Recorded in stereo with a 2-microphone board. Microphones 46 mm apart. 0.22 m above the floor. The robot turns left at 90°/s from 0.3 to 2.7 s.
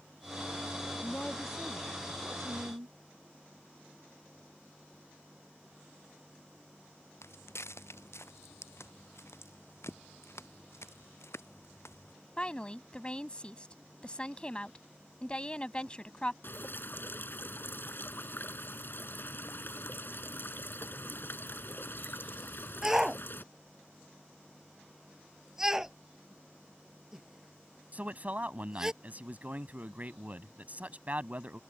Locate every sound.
1.0 s a woman speaking: 45° left; by 3.0 s 110° right
7.2 s footsteps: 80° left; by 12.1 s 85° left
12.4 s a woman speaking: 25° left (ahead or behind)
16.4 s dripping: 55° left (ahead or behind)
22.8 s a shout: 10° right (ahead or behind)
27.9 s a man speaking: 40° right (ahead or behind)